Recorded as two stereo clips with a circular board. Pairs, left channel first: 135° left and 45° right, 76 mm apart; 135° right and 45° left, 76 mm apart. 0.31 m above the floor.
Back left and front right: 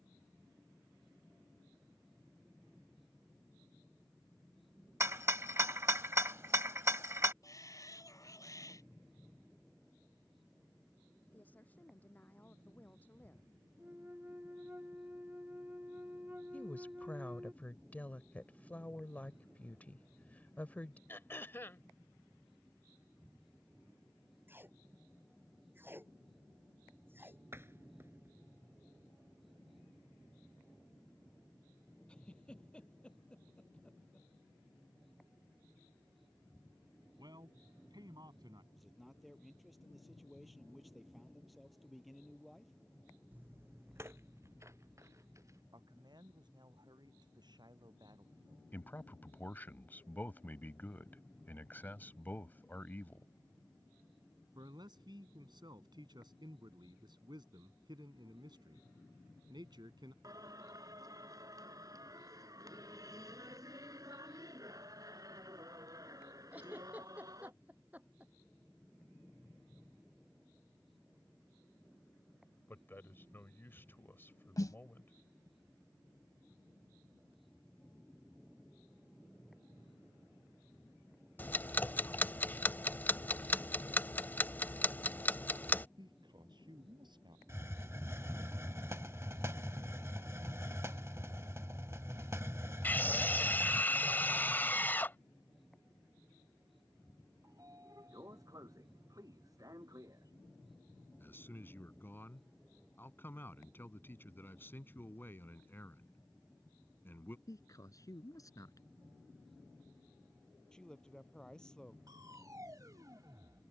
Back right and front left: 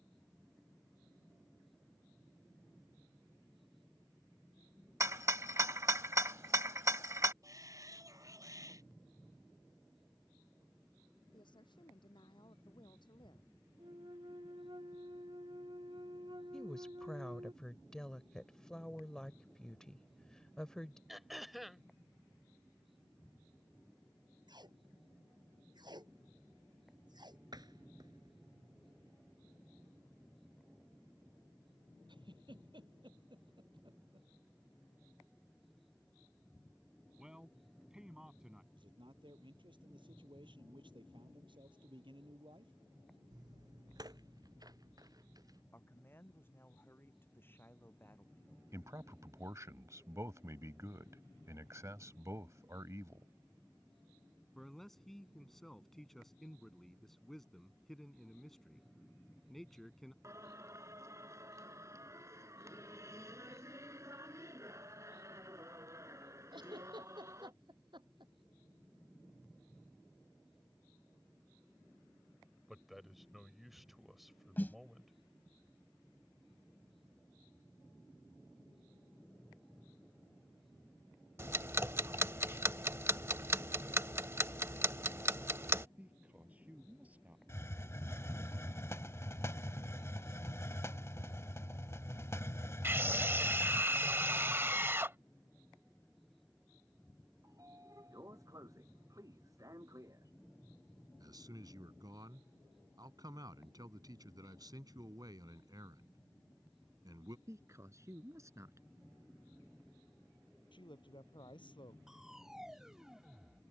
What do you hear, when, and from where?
5.0 s a rattle: 5° left
7.4 s a shout: 90° left
11.3 s a woman speaking: 155° right
13.8 s a flute: 25° left
16.5 s a woman speaking: 160° left
21.1 s throat clearing: 130° left
24.5 s tape being pulled: 20° left
27.5 s a door slam: 15° left
32.1 s a giggle: 60° left
37.2 s a man speaking: 35° right
38.7 s a man speaking: 45° left
43.3 s footsteps: 20° left; by 45.6 s 5° left
45.7 s a man speaking: 70° right
48.7 s a man speaking: 80° left
54.5 s a man speaking: 50° right
60.2 s singing: 5° right
66.5 s a giggle: 25° left
72.7 s a man speaking: 130° left
74.6 s a snare drum: 165° left
81.4 s ticking: 80° left
86.0 s a man speaking: 25° right
87.5 s a hiss: 90° right
92.8 s a scream: 85° left
97.4 s a sliding door: straight ahead
101.2 s a man speaking: 75° left
107.5 s a man speaking: 95° left
110.7 s a man speaking: 145° right
112.1 s crushing: 35° right